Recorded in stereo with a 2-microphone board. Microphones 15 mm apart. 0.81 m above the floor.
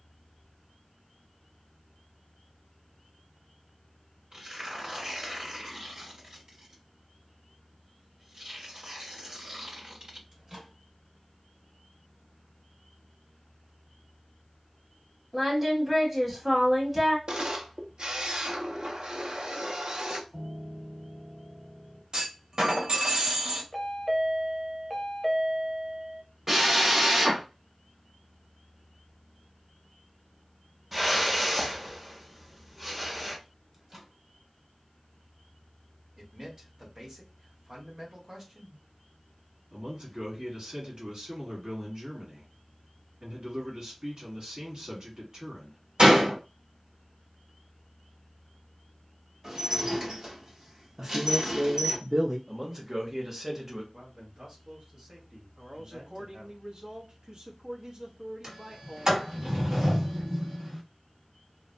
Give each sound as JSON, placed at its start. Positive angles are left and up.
{"t": 4.3, "sound": "tearing paper", "side_deg": -65, "distance_m": 1.4}
{"t": 10.3, "sound": "a microwave", "side_deg": -25, "distance_m": 1.4}
{"t": 15.3, "sound": "singing", "side_deg": -20, "distance_m": 1.1}
{"t": 17.3, "sound": "a camera shutter", "side_deg": -75, "distance_m": 0.6}
{"t": 20.3, "sound": "a piano", "side_deg": 65, "distance_m": 0.8}
{"t": 22.1, "sound": "a clunk", "side_deg": -55, "distance_m": 0.9}
{"t": 23.7, "sound": "a chime", "side_deg": 5, "distance_m": 0.9}
{"t": 26.5, "sound": "a drill", "side_deg": -20, "distance_m": 1.0}
{"t": 30.9, "sound": "a whoosh", "side_deg": -10, "distance_m": 0.6}
{"t": 33.7, "sound": "a microwave", "side_deg": -30, "distance_m": 0.9}
{"t": 36.2, "sound": "a man speaking", "side_deg": -45, "distance_m": 1.2}
{"t": 39.7, "sound": "a man speaking", "side_deg": -70, "distance_m": 1.5}
{"t": 46.0, "sound": "a door slam", "side_deg": -75, "distance_m": 1.5}
{"t": 49.4, "sound": "dishes clattering", "side_deg": -35, "distance_m": 0.9}
{"t": 51.0, "sound": "a man speaking", "side_deg": -30, "distance_m": 0.6}
{"t": 52.5, "sound": "a man speaking", "side_deg": -20, "distance_m": 0.9}
{"t": 53.9, "sound": "a man speaking", "side_deg": -60, "distance_m": 1.1}
{"t": 55.6, "sound": "a man speaking", "side_deg": -50, "distance_m": 0.9}
{"t": 58.4, "sound": "a sliding door", "side_deg": -45, "distance_m": 1.3}